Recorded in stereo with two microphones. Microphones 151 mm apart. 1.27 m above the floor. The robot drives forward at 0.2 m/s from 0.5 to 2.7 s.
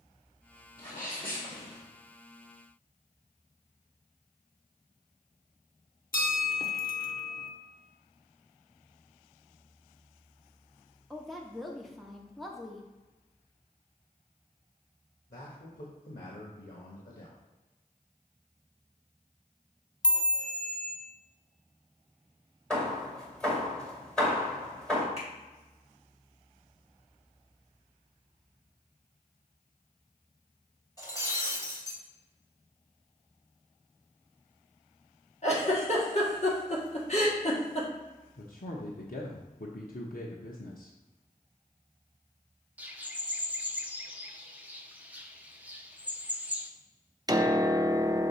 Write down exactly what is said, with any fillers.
Oh, that will be fine. Lovely. That will put the matter beyond a doubt. But surely the ghetto would be too big a business.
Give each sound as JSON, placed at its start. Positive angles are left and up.
{"t": 0.8, "sound": "a sneeze", "side_deg": 75, "distance_m": 1.4}
{"t": 6.1, "sound": "a bell", "side_deg": 70, "distance_m": 0.9}
{"t": 11.1, "sound": "a woman speaking", "side_deg": 0, "distance_m": 0.8}
{"t": 15.3, "sound": "a man speaking", "side_deg": 75, "distance_m": 1.3}
{"t": 20.0, "sound": "a chime", "side_deg": 55, "distance_m": 1.3}
{"t": 22.7, "sound": "hammering", "side_deg": 5, "distance_m": 2.5}
{"t": 25.2, "sound": "a finger snap", "side_deg": 40, "distance_m": 3.0}
{"t": 31.0, "sound": "breaking glass", "side_deg": 25, "distance_m": 3.0}
{"t": 35.4, "sound": "a giggle", "side_deg": 45, "distance_m": 1.4}
{"t": 38.4, "sound": "a man speaking", "side_deg": 70, "distance_m": 0.8}
{"t": 42.8, "sound": "a bird", "side_deg": -10, "distance_m": 0.6}
{"t": 47.3, "sound": "a piano", "side_deg": -25, "distance_m": 0.5}